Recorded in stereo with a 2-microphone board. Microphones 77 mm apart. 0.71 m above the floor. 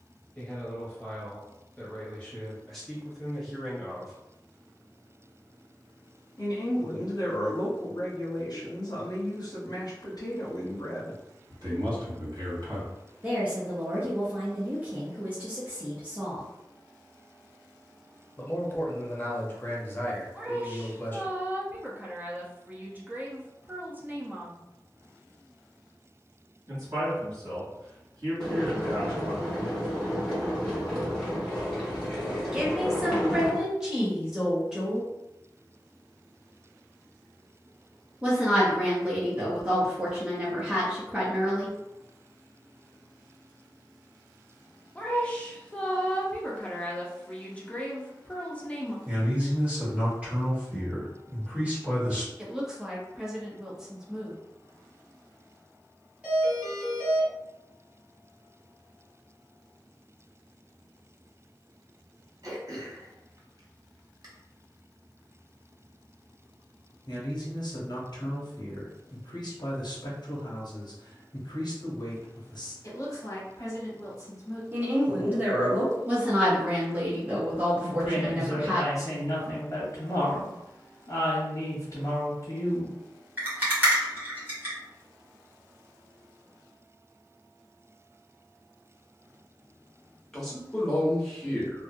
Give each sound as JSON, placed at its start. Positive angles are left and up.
{"t": 0.3, "sound": "a man speaking", "side_deg": 15, "distance_m": 1.1}
{"t": 2.7, "sound": "a man speaking", "side_deg": 0, "distance_m": 0.9}
{"t": 6.4, "sound": "a woman speaking", "side_deg": 55, "distance_m": 0.8}
{"t": 11.5, "sound": "a man speaking", "side_deg": -65, "distance_m": 1.7}
{"t": 13.2, "sound": "a woman speaking", "side_deg": -20, "distance_m": 0.7}
{"t": 18.4, "sound": "a man speaking", "side_deg": 25, "distance_m": 0.7}
{"t": 20.3, "sound": "a woman speaking", "side_deg": -25, "distance_m": 0.6}
{"t": 26.7, "sound": "a man speaking", "side_deg": -50, "distance_m": 1.6}
{"t": 28.4, "sound": "boiling", "side_deg": 10, "distance_m": 1.2}
{"t": 32.5, "sound": "a woman speaking", "side_deg": -10, "distance_m": 1.1}
{"t": 38.2, "sound": "a woman speaking", "side_deg": -15, "distance_m": 0.7}
{"t": 45.0, "sound": "a woman speaking", "side_deg": 15, "distance_m": 0.6}
{"t": 49.0, "sound": "a man speaking", "side_deg": -15, "distance_m": 1.5}
{"t": 52.4, "sound": "a woman speaking", "side_deg": -5, "distance_m": 0.8}
{"t": 56.2, "sound": "a doorbell", "side_deg": -25, "distance_m": 2.0}
{"t": 62.4, "sound": "throat clearing", "side_deg": -50, "distance_m": 0.8}
{"t": 67.1, "sound": "a man speaking", "side_deg": 60, "distance_m": 1.0}
{"t": 72.8, "sound": "a woman speaking", "side_deg": 45, "distance_m": 1.2}
{"t": 74.7, "sound": "a woman speaking", "side_deg": -25, "distance_m": 1.0}
{"t": 76.1, "sound": "a woman speaking", "side_deg": -20, "distance_m": 0.6}
{"t": 77.8, "sound": "a woman speaking", "side_deg": 40, "distance_m": 0.8}
{"t": 83.4, "sound": "a rattle", "side_deg": -25, "distance_m": 1.5}
{"t": 90.3, "sound": "a man speaking", "side_deg": 5, "distance_m": 1.2}